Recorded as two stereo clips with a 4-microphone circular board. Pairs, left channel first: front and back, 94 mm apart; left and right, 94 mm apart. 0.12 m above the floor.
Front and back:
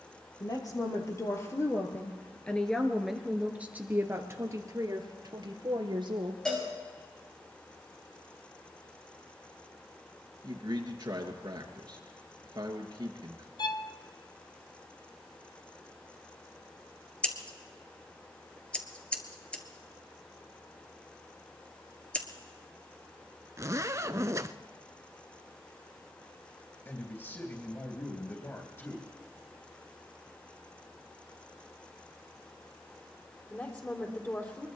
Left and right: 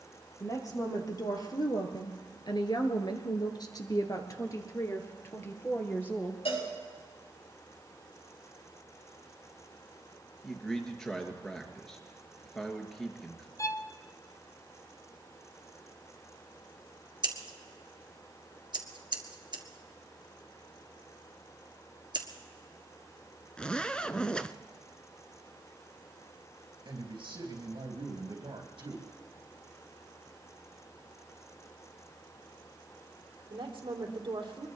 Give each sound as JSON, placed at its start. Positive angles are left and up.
{"t": 0.4, "sound": "a woman speaking", "azimuth_deg": 40, "distance_m": 3.0}
{"t": 6.5, "sound": "a cowbell", "azimuth_deg": 85, "distance_m": 8.5}
{"t": 10.4, "sound": "a man speaking", "azimuth_deg": 170, "distance_m": 2.5}
{"t": 13.6, "sound": "a violin", "azimuth_deg": 35, "distance_m": 0.7}
{"t": 17.2, "sound": "scissors", "azimuth_deg": -75, "distance_m": 1.6}
{"t": 23.6, "sound": "a zipper", "azimuth_deg": 160, "distance_m": 0.6}
{"t": 26.9, "sound": "a man speaking", "azimuth_deg": -65, "distance_m": 4.5}
{"t": 33.5, "sound": "a woman speaking", "azimuth_deg": -65, "distance_m": 3.5}